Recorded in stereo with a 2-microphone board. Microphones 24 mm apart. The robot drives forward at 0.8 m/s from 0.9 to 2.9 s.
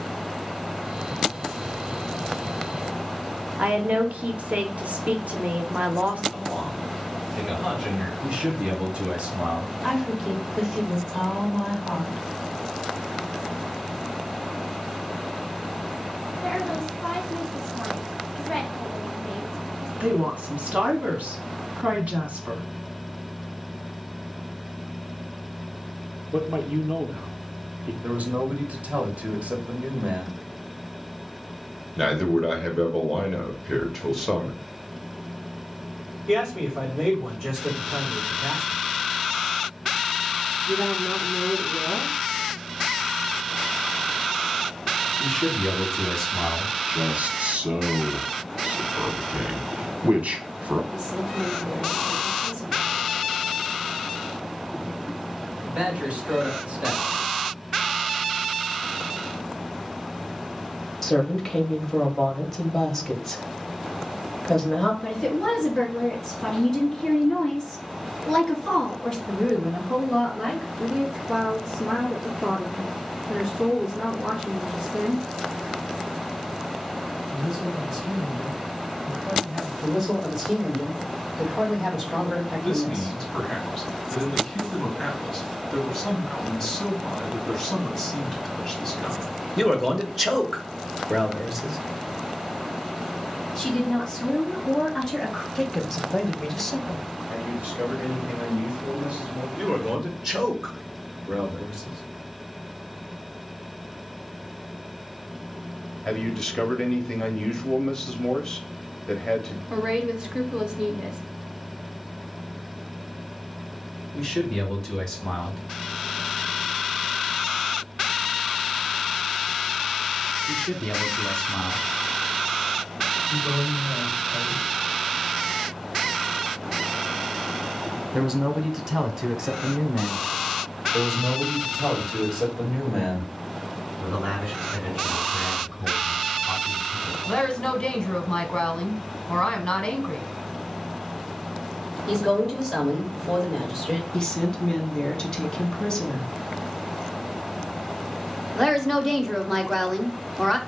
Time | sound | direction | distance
3.6 | a woman speaking | 70° right (ahead or behind) | 0.6 m
6.3 | a man speaking | 10° right (ahead or behind) | 2 m
8.2 | a man speaking | 40° right (ahead or behind) | 0.7 m
9.8 | a woman speaking | 10° right (ahead or behind) | 1.3 m
16.4 | a woman speaking | 5° left (ahead or behind) | 1.7 m
20.0 | a woman speaking | 85° right | 1.0 m
26.3 | a man speaking | 35° right (ahead or behind) | 0.6 m
28.0 | a man speaking | 80° right | 0.8 m
32.0 | a man speaking | 5° right (ahead or behind) | 0.8 m
36.3 | a man speaking | 15° right (ahead or behind) | 2 m
40.6 | a woman speaking | 15° left (ahead or behind) | 1.5 m
45.2 | a man speaking | 10° left (ahead or behind) | 1.3 m
46.9 | a man speaking | 65° right (ahead or behind) | 0.6 m
50.9 | a woman speaking | 5° right (ahead or behind) | 1.1 m
55.6 | a man speaking | 55° right (ahead or behind) | 1.0 m
61.0 | a woman speaking | 10° left (ahead or behind) | 0.8 m
65.0 | a woman speaking | 20° left (ahead or behind) | 1.8 m
69.3 | a woman speaking | 5° right (ahead or behind) | 1.7 m
70.8 | a woman speaking | centre (ahead or behind) | 1.9 m
77.3 | a man speaking | 10° right (ahead or behind) | 2.5 m
79.8 | a man speaking | 20° right (ahead or behind) | 2.5 m
82.6 | a man speaking | 10° left (ahead or behind) | 1.2 m
89.6 | a man speaking | 10° right (ahead or behind) | 0.8 m
93.5 | a woman speaking | 20° left (ahead or behind) | 2.5 m
95.5 | a woman speaking | 10° left (ahead or behind) | 0.6 m
97.3 | a man speaking | 55° right (ahead or behind) | 1.4 m
99.6 | a man speaking | 20° right (ahead or behind) | 0.8 m
106.0 | a man speaking | 15° left (ahead or behind) | 0.6 m
109.7 | a woman speaking | 35° right (ahead or behind) | 0.6 m
114.1 | a man speaking | 10° left (ahead or behind) | 1.4 m
120.5 | a man speaking | 35° left (ahead or behind) | 0.6 m
123.3 | a man speaking | 20° left (ahead or behind) | 2 m
128.1 | a man speaking | 20° right (ahead or behind) | 0.5 m
130.9 | a man speaking | 10° right (ahead or behind) | 1.5 m
134.0 | a man speaking | 20° right (ahead or behind) | 2.5 m
137.2 | a woman speaking | 30° left (ahead or behind) | 0.5 m
142.1 | a woman speaking | 15° right (ahead or behind) | 1.3 m
144.1 | a woman speaking | 25° left (ahead or behind) | 1.0 m
148.6 | a woman speaking | 5° right (ahead or behind) | 0.6 m